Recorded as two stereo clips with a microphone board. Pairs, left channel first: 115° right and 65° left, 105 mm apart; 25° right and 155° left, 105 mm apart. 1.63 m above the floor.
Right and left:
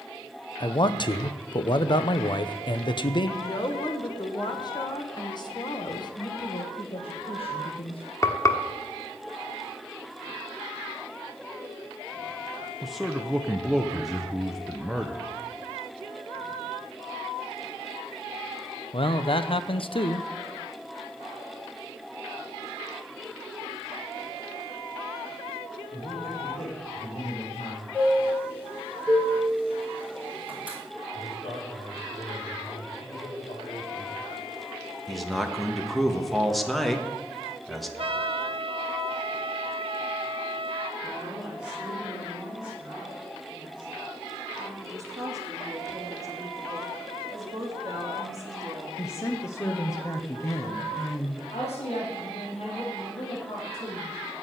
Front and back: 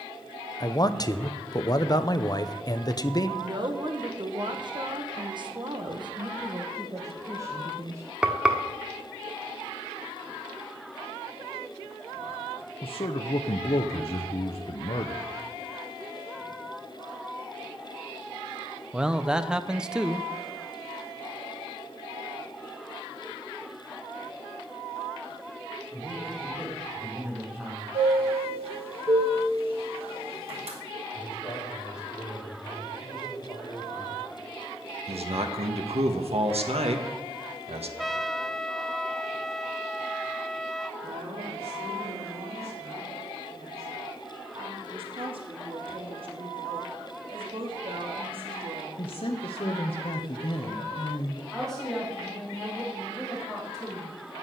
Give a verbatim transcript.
I want to, but what about my wife and the two babies? No one but the watchdog and the swallows. You can let people to push. What sort of looking bloke is it who's been murdered? Well, that happens too. He's not going to prove a false knight, that's it. We sent the servants back again, and also like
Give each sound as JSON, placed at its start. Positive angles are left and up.
{"t": 0.6, "sound": "a man speaking", "azimuth_deg": -75, "distance_m": 0.8}
{"t": 3.4, "sound": "a woman speaking", "azimuth_deg": -160, "distance_m": 1.7}
{"t": 6.4, "sound": "a woman speaking", "azimuth_deg": -140, "distance_m": 1.7}
{"t": 8.2, "sound": "frying", "azimuth_deg": -130, "distance_m": 1.3}
{"t": 12.8, "sound": "a man speaking", "azimuth_deg": -20, "distance_m": 0.8}
{"t": 18.9, "sound": "a man speaking", "azimuth_deg": -120, "distance_m": 0.7}
{"t": 25.9, "sound": "a man speaking", "azimuth_deg": -130, "distance_m": 5.5}
{"t": 27.9, "sound": "a chime", "azimuth_deg": 145, "distance_m": 4.0}
{"t": 31.1, "sound": "a man speaking", "azimuth_deg": -120, "distance_m": 4.5}
{"t": 35.1, "sound": "a man speaking", "azimuth_deg": 160, "distance_m": 1.5}
{"t": 38.0, "sound": "a trumpet", "azimuth_deg": 65, "distance_m": 0.8}
{"t": 41.0, "sound": "a woman speaking", "azimuth_deg": 155, "distance_m": 4.0}
{"t": 44.8, "sound": "a woman speaking", "azimuth_deg": 125, "distance_m": 3.0}
{"t": 49.0, "sound": "a woman speaking", "azimuth_deg": -50, "distance_m": 1.0}
{"t": 51.5, "sound": "a woman speaking", "azimuth_deg": -110, "distance_m": 4.5}